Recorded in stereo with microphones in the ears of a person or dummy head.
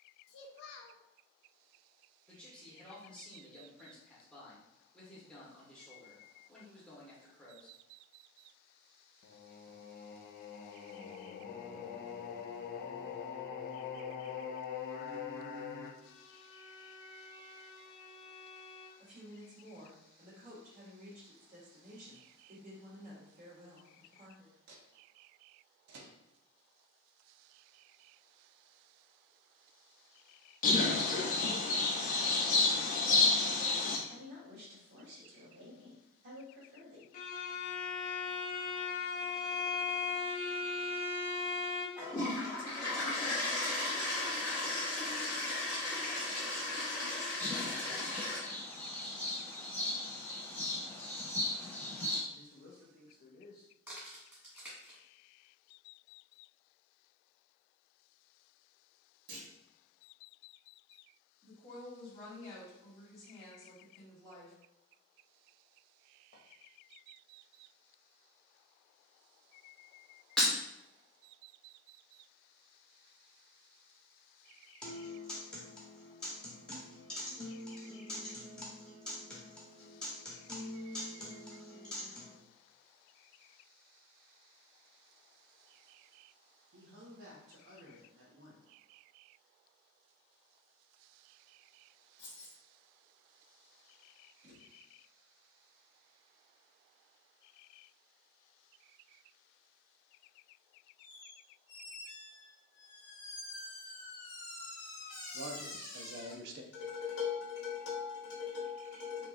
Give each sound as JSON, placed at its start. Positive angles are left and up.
{"t": 0.3, "sound": "a child speaking", "side_deg": 65, "distance_m": 0.7}
{"t": 2.3, "sound": "a man speaking", "side_deg": 5, "distance_m": 1.5}
{"t": 9.2, "sound": "singing", "side_deg": 55, "distance_m": 0.6}
{"t": 16.0, "sound": "a violin", "side_deg": 40, "distance_m": 1.8}
{"t": 19.0, "sound": "a woman speaking", "side_deg": -55, "distance_m": 1.7}
{"t": 24.7, "sound": "a microwave", "side_deg": -65, "distance_m": 0.6}
{"t": 30.6, "sound": "a bird", "side_deg": 50, "distance_m": 0.6}
{"t": 34.1, "sound": "a woman speaking", "side_deg": -80, "distance_m": 1.8}
{"t": 37.1, "sound": "a violin", "side_deg": 50, "distance_m": 0.6}
{"t": 42.0, "sound": "a toilet flushing", "side_deg": 15, "distance_m": 1.8}
{"t": 47.4, "sound": "a bird", "side_deg": 10, "distance_m": 1.0}
{"t": 52.3, "sound": "a man speaking", "side_deg": 55, "distance_m": 0.7}
{"t": 53.9, "sound": "a crack", "side_deg": -10, "distance_m": 1.4}
{"t": 59.3, "sound": "a clunk", "side_deg": -65, "distance_m": 1.6}
{"t": 61.4, "sound": "a woman speaking", "side_deg": 15, "distance_m": 2.0}
{"t": 66.3, "sound": "a clink", "side_deg": 65, "distance_m": 1.3}
{"t": 70.4, "sound": "breaking glass", "side_deg": 0, "distance_m": 1.2}
{"t": 74.8, "sound": "a guitar", "side_deg": 5, "distance_m": 0.9}
{"t": 86.7, "sound": "a man speaking", "side_deg": -75, "distance_m": 0.9}
{"t": 92.2, "sound": "keys jangling", "side_deg": 30, "distance_m": 1.0}
{"t": 94.4, "sound": "a thud", "side_deg": -45, "distance_m": 1.4}
{"t": 101.0, "sound": "a squeak", "side_deg": 40, "distance_m": 1.3}
{"t": 105.3, "sound": "a man speaking", "side_deg": -70, "distance_m": 0.7}
{"t": 106.7, "sound": "dishes clattering", "side_deg": 70, "distance_m": 1.8}